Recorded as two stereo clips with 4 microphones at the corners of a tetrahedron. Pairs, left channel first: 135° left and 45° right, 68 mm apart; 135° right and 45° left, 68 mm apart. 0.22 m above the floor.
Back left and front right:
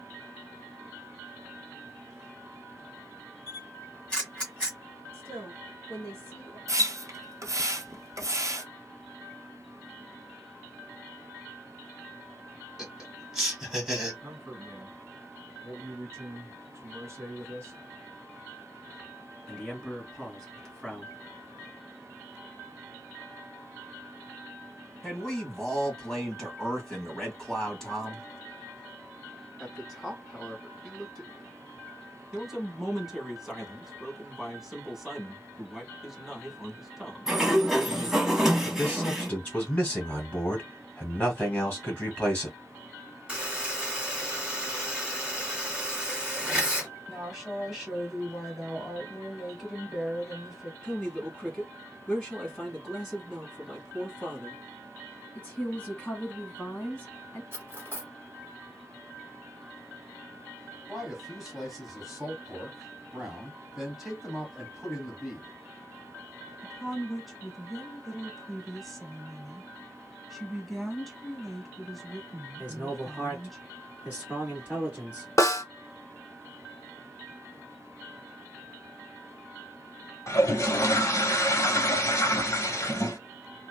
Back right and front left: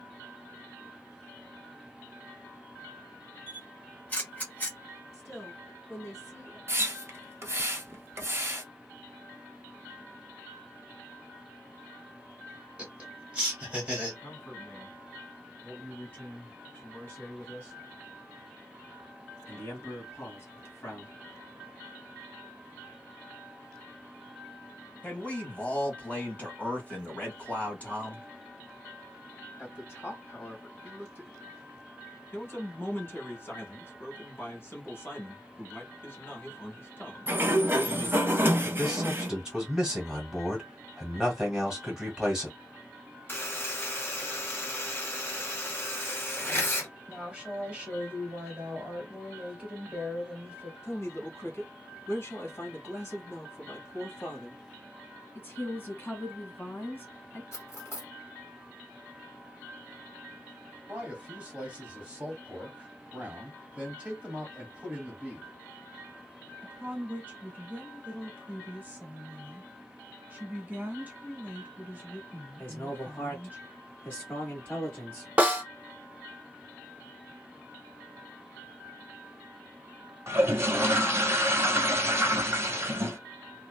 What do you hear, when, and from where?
3.5 s a camera shutter: 165° right, 1.6 m
5.1 s a woman speaking: 65° right, 1.4 m
6.7 s a splash: 5° right, 0.9 m
12.8 s laughter: 20° left, 1.7 m
14.2 s a man speaking: 75° right, 2 m
19.5 s a man speaking: 140° right, 1.8 m
25.0 s a man speaking: 155° right, 1.6 m
29.6 s a man speaking: 145° right, 1.5 m
32.3 s a man speaking: 130° right, 1.3 m
37.3 s a sliding door: 30° left, 0.6 m
38.6 s a man speaking: 105° left, 1.7 m
43.3 s a buzzer: 115° right, 1.7 m
47.1 s a woman speaking: 25° left, 1.6 m
50.8 s a man speaking: 140° right, 1.4 m
55.4 s a woman speaking: 160° right, 1.4 m
57.5 s cutlery clinking: 95° right, 1.3 m
60.9 s a man speaking: 35° left, 1.7 m
66.6 s a woman speaking: 50° left, 1.3 m
72.6 s a man speaking: 95° right, 1.5 m
75.4 s a snare drum: 110° left, 0.8 m
80.3 s a toilet flushing: 95° left, 0.8 m